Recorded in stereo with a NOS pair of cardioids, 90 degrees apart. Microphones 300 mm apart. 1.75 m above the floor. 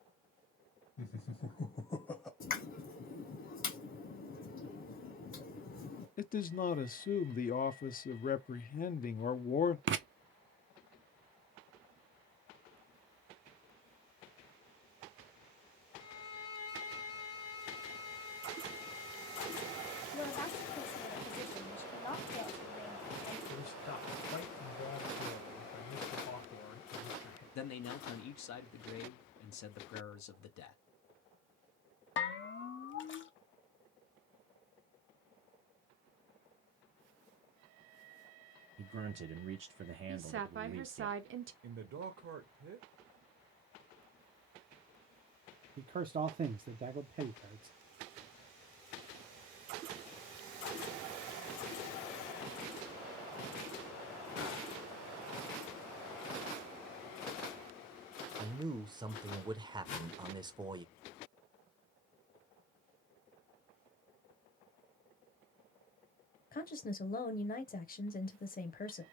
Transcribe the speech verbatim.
It does not assume the office of reprehending or warning. Then they knelt on each side of the grave and said the prayers of the dead. He grunted and reached for the handle. He sat by her side and in the dog cart pit. He cursed all things that daggled petticoats. I knew something would happen on this voyage. Consciousness alone unites actions into the same person.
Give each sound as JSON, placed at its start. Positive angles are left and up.
{"t": 1.0, "sound": "laughter", "azimuth_deg": 50, "distance_m": 1.2}
{"t": 2.4, "sound": "a pop", "azimuth_deg": 45, "distance_m": 1.3}
{"t": 6.2, "sound": "a man speaking", "azimuth_deg": 30, "distance_m": 0.5}
{"t": 9.9, "sound": "writing", "azimuth_deg": -40, "distance_m": 0.5}
{"t": 16.0, "sound": "a violin", "azimuth_deg": 55, "distance_m": 1.6}
{"t": 20.1, "sound": "a woman speaking", "azimuth_deg": 15, "distance_m": 0.9}
{"t": 23.5, "sound": "a man speaking", "azimuth_deg": 55, "distance_m": 1.6}
{"t": 27.6, "sound": "a man speaking", "azimuth_deg": 65, "distance_m": 0.7}
{"t": 32.2, "sound": "a bell", "azimuth_deg": 40, "distance_m": 0.6}
{"t": 38.8, "sound": "a man speaking", "azimuth_deg": -40, "distance_m": 0.5}
{"t": 40.1, "sound": "a woman speaking", "azimuth_deg": -45, "distance_m": 0.7}
{"t": 41.6, "sound": "a man speaking", "azimuth_deg": -55, "distance_m": 0.8}
{"t": 45.8, "sound": "a man speaking", "azimuth_deg": -30, "distance_m": 0.5}
{"t": 54.4, "sound": "a gunshot", "azimuth_deg": 45, "distance_m": 1.5}
{"t": 58.4, "sound": "a man speaking", "azimuth_deg": -15, "distance_m": 0.6}
{"t": 59.9, "sound": "a whoosh", "azimuth_deg": 70, "distance_m": 1.4}
{"t": 66.5, "sound": "a woman speaking", "azimuth_deg": 30, "distance_m": 0.9}